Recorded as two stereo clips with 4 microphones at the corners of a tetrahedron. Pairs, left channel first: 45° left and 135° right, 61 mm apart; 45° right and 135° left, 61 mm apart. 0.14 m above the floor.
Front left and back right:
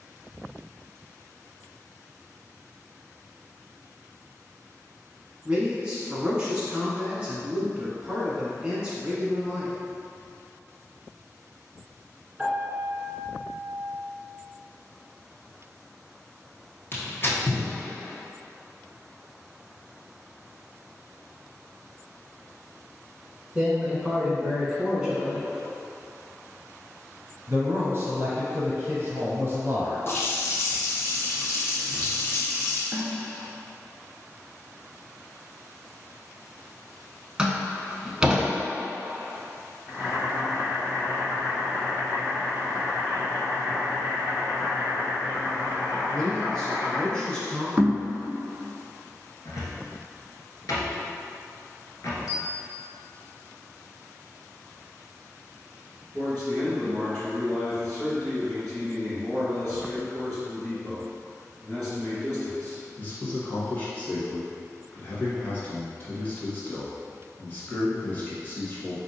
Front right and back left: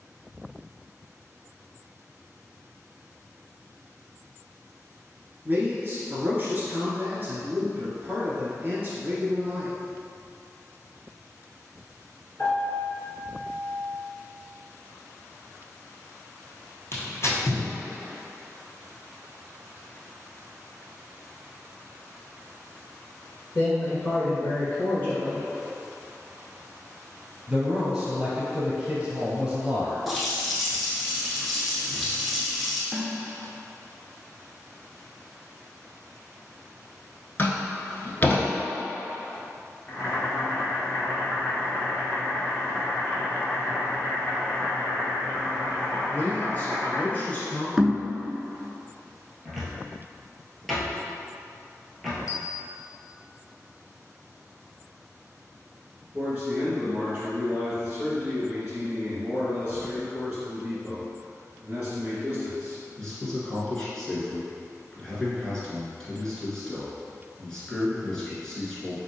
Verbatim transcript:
Raids, ferocious combats, and loot are part of an ant's regular life. Then I departed very cordially. The room selected for the kids' home was large. Raids, ferocious combat. Towards the end of the march, we realized the certainty of maintaining a more or less straight course to the depot, an estimate distance. This was accomplished safely, but having passed him, Tinga stood still, and the spirit of mischief seized hold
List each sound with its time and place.
5.5 s a man speaking: 165° left, 1.3 m
12.4 s a piano: 60° right, 2.0 m
16.9 s tearing paper: 5° right, 1.2 m
23.6 s a man speaking: 65° right, 1.4 m
27.5 s a man speaking: 150° right, 1.5 m
30.1 s a running tap: 50° left, 0.9 m
32.9 s a snare drum: 150° right, 0.8 m
37.4 s a door slam: 65° right, 0.9 m
39.9 s boiling: 15° left, 1.0 m
46.1 s a man speaking: 15° right, 1.2 m
47.8 s knocking: 145° right, 0.8 m
49.5 s a cupboard door: 45° left, 1.0 m
52.3 s a bell: 50° right, 0.7 m
56.1 s a man speaking: 95° left, 1.8 m
63.0 s a man speaking: 25° left, 1.2 m